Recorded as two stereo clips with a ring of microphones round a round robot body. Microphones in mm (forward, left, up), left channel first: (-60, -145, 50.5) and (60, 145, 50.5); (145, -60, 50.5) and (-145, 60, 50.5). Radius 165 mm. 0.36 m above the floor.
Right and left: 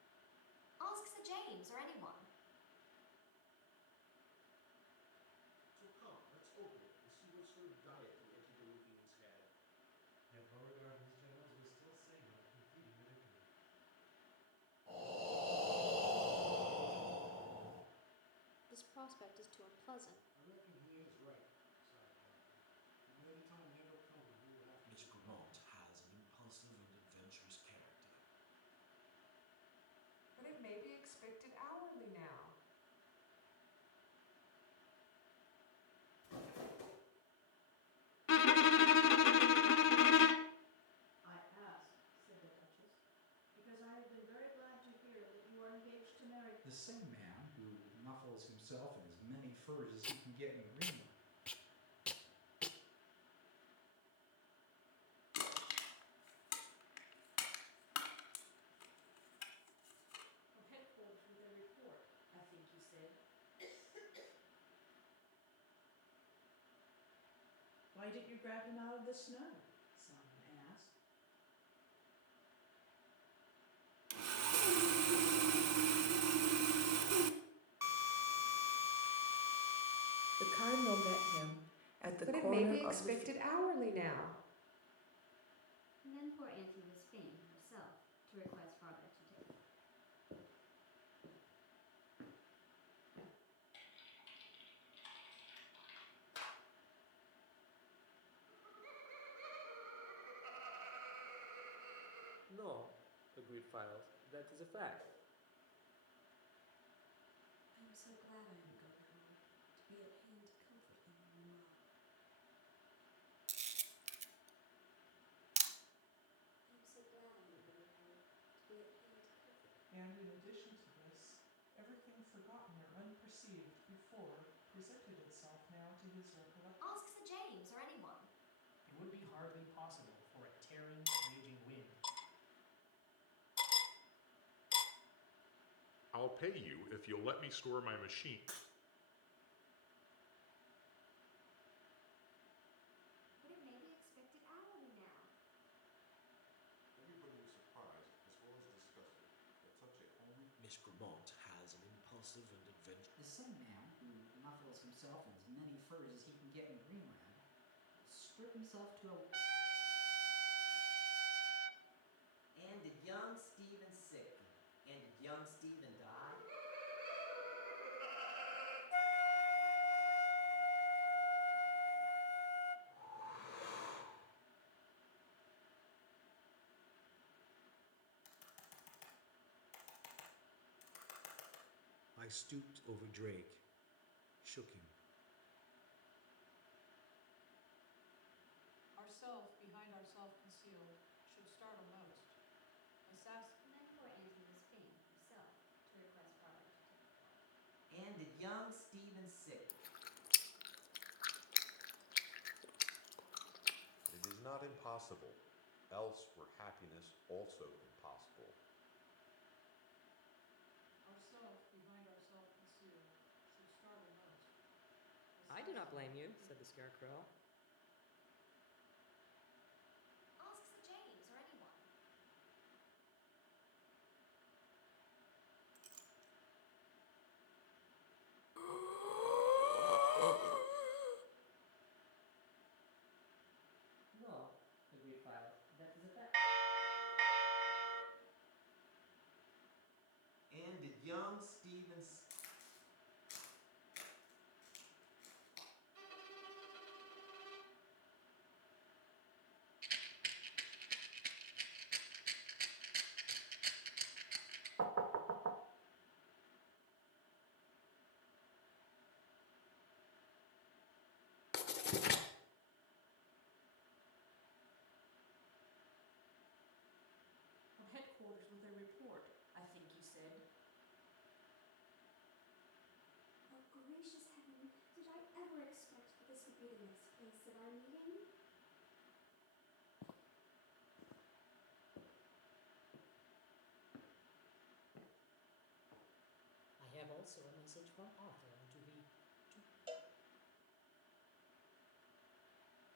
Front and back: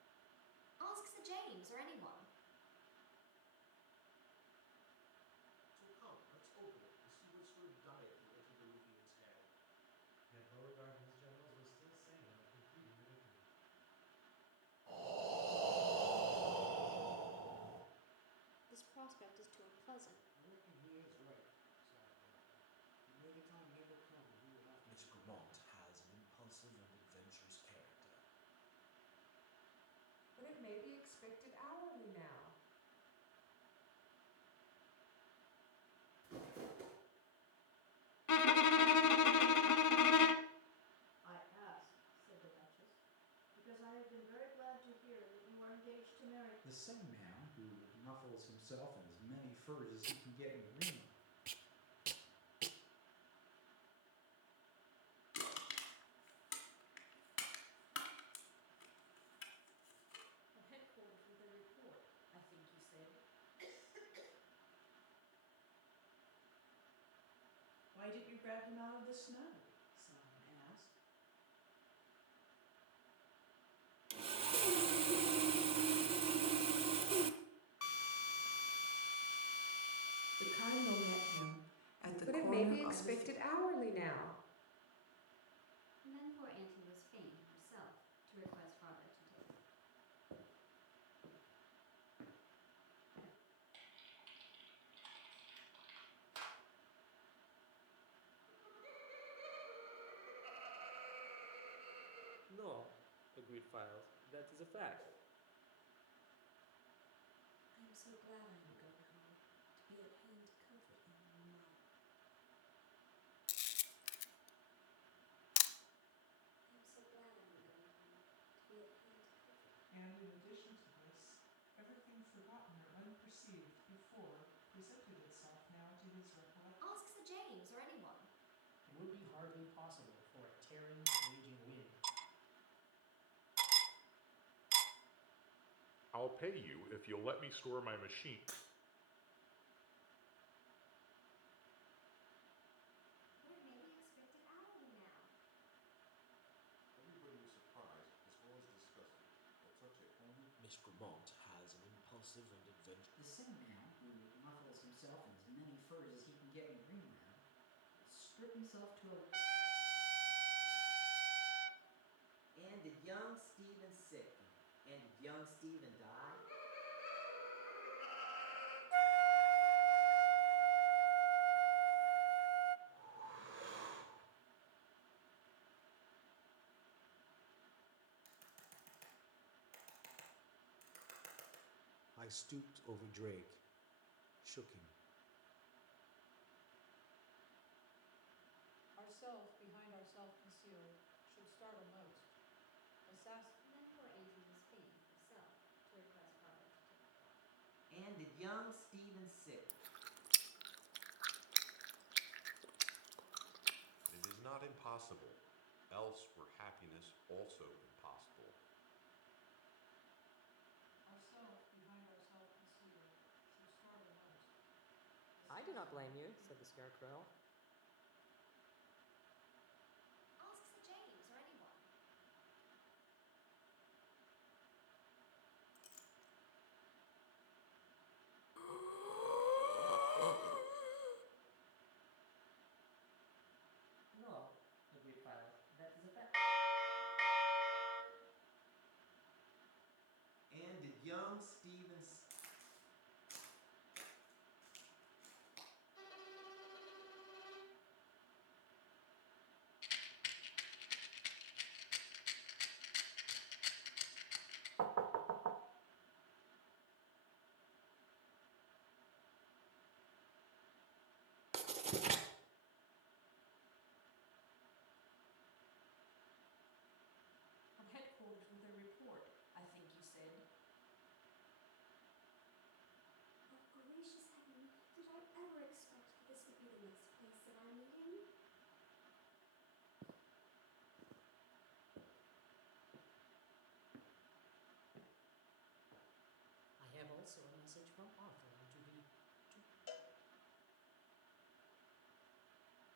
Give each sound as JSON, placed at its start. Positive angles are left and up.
{"t": 0.8, "sound": "a woman speaking", "azimuth_deg": -145, "distance_m": 3.0}
{"t": 5.8, "sound": "a man speaking", "azimuth_deg": 120, "distance_m": 4.5}
{"t": 10.3, "sound": "a man speaking", "azimuth_deg": 65, "distance_m": 6.0}
{"t": 14.9, "sound": "breathing", "azimuth_deg": 140, "distance_m": 5.5}
{"t": 18.7, "sound": "a woman speaking", "azimuth_deg": -55, "distance_m": 1.4}
{"t": 20.4, "sound": "a man speaking", "azimuth_deg": 100, "distance_m": 4.5}
{"t": 24.9, "sound": "a man speaking", "azimuth_deg": 55, "distance_m": 2.5}
{"t": 30.4, "sound": "a woman speaking", "azimuth_deg": -110, "distance_m": 3.0}
{"t": 36.2, "sound": "crumpling", "azimuth_deg": -140, "distance_m": 6.5}
{"t": 38.3, "sound": "a violin", "azimuth_deg": -60, "distance_m": 0.7}
{"t": 41.2, "sound": "a woman speaking", "azimuth_deg": 115, "distance_m": 5.5}
{"t": 46.6, "sound": "a man speaking", "azimuth_deg": 60, "distance_m": 5.0}
{"t": 50.0, "sound": "tape being pulled", "azimuth_deg": 165, "distance_m": 0.7}
{"t": 55.3, "sound": "crushing", "azimuth_deg": -75, "distance_m": 1.8}
{"t": 60.5, "sound": "a woman speaking", "azimuth_deg": 95, "distance_m": 5.0}
{"t": 63.6, "sound": "a cough", "azimuth_deg": 175, "distance_m": 4.5}
{"t": 68.0, "sound": "a woman speaking", "azimuth_deg": 165, "distance_m": 7.5}
{"t": 74.1, "sound": "sawing", "azimuth_deg": 90, "distance_m": 0.9}
{"t": 77.8, "sound": "a drill", "azimuth_deg": -10, "distance_m": 1.5}
{"t": 80.4, "sound": "a woman speaking", "azimuth_deg": -15, "distance_m": 2.0}
{"t": 82.3, "sound": "a woman speaking", "azimuth_deg": 20, "distance_m": 1.7}
{"t": 86.0, "sound": "a woman speaking", "azimuth_deg": 160, "distance_m": 5.0}
{"t": 88.5, "sound": "footsteps", "azimuth_deg": 180, "distance_m": 1.2}
{"t": 93.7, "sound": "typing on a keyboard", "azimuth_deg": -170, "distance_m": 3.0}
{"t": 98.5, "sound": "laughter", "azimuth_deg": 85, "distance_m": 2.0}
{"t": 102.5, "sound": "a man speaking", "azimuth_deg": 120, "distance_m": 1.3}
{"t": 105.0, "sound": "a whoosh", "azimuth_deg": 70, "distance_m": 6.0}
{"t": 107.7, "sound": "a woman speaking", "azimuth_deg": 110, "distance_m": 3.5}
{"t": 113.5, "sound": "a camera shutter", "azimuth_deg": -5, "distance_m": 0.5}
{"t": 116.7, "sound": "a woman speaking", "azimuth_deg": 170, "distance_m": 9.0}
{"t": 119.9, "sound": "a woman speaking", "azimuth_deg": 0, "distance_m": 3.5}
{"t": 126.8, "sound": "a woman speaking", "azimuth_deg": -145, "distance_m": 3.5}
{"t": 128.9, "sound": "a man speaking", "azimuth_deg": -130, "distance_m": 3.0}
{"t": 131.1, "sound": "cutlery clinking", "azimuth_deg": 175, "distance_m": 0.6}
{"t": 136.1, "sound": "a man speaking", "azimuth_deg": -105, "distance_m": 1.1}
{"t": 138.5, "sound": "breaking glass", "azimuth_deg": 90, "distance_m": 7.5}
{"t": 143.4, "sound": "a woman speaking", "azimuth_deg": 25, "distance_m": 4.0}
{"t": 147.0, "sound": "a man speaking", "azimuth_deg": 80, "distance_m": 3.5}
{"t": 150.6, "sound": "a man speaking", "azimuth_deg": -85, "distance_m": 1.4}
{"t": 153.2, "sound": "a man speaking", "azimuth_deg": 30, "distance_m": 4.0}
{"t": 159.3, "sound": "a trumpet", "azimuth_deg": 115, "distance_m": 0.7}
{"t": 162.6, "sound": "a man speaking", "azimuth_deg": -140, "distance_m": 5.0}
{"t": 166.1, "sound": "laughter", "azimuth_deg": 20, "distance_m": 3.5}
{"t": 168.9, "sound": "a flute", "azimuth_deg": -175, "distance_m": 0.6}
{"t": 172.9, "sound": "a whoosh", "azimuth_deg": -160, "distance_m": 2.0}
{"t": 178.2, "sound": "typing on a keyboard", "azimuth_deg": -140, "distance_m": 2.5}
{"t": 182.2, "sound": "a man speaking", "azimuth_deg": 85, "distance_m": 0.9}
{"t": 189.0, "sound": "a woman speaking", "azimuth_deg": -100, "distance_m": 2.5}
{"t": 193.6, "sound": "a woman speaking", "azimuth_deg": 60, "distance_m": 5.5}
{"t": 197.9, "sound": "a man speaking", "azimuth_deg": 70, "distance_m": 3.5}
{"t": 199.7, "sound": "chewing", "azimuth_deg": -165, "distance_m": 0.6}
{"t": 204.1, "sound": "a man speaking", "azimuth_deg": 170, "distance_m": 1.5}
{"t": 211.1, "sound": "a woman speaking", "azimuth_deg": 15, "distance_m": 3.5}
{"t": 215.5, "sound": "a man speaking", "azimuth_deg": -90, "distance_m": 1.1}
{"t": 220.4, "sound": "a woman speaking", "azimuth_deg": -155, "distance_m": 3.0}
{"t": 225.8, "sound": "a clink", "azimuth_deg": 25, "distance_m": 1.2}
{"t": 228.6, "sound": "breathing", "azimuth_deg": -70, "distance_m": 0.7}
{"t": 234.1, "sound": "a man speaking", "azimuth_deg": 140, "distance_m": 2.5}
{"t": 236.3, "sound": "a bell", "azimuth_deg": 65, "distance_m": 1.3}
{"t": 240.5, "sound": "a man speaking", "azimuth_deg": 100, "distance_m": 5.0}
{"t": 242.3, "sound": "a crack", "azimuth_deg": -120, "distance_m": 4.5}
{"t": 245.9, "sound": "a violin", "azimuth_deg": 55, "distance_m": 2.0}
{"t": 249.8, "sound": "a rattle", "azimuth_deg": 5, "distance_m": 1.0}
{"t": 254.8, "sound": "knocking", "azimuth_deg": 115, "distance_m": 0.9}
{"t": 261.5, "sound": "writing", "azimuth_deg": -145, "distance_m": 1.2}
{"t": 267.8, "sound": "a woman speaking", "azimuth_deg": 20, "distance_m": 3.5}
{"t": 273.5, "sound": "a woman speaking", "azimuth_deg": 160, "distance_m": 7.0}
{"t": 280.0, "sound": "footsteps", "azimuth_deg": -140, "distance_m": 0.7}
{"t": 286.8, "sound": "a man speaking", "azimuth_deg": -175, "distance_m": 1.9}
{"t": 289.9, "sound": "a cowbell", "azimuth_deg": -5, "distance_m": 0.9}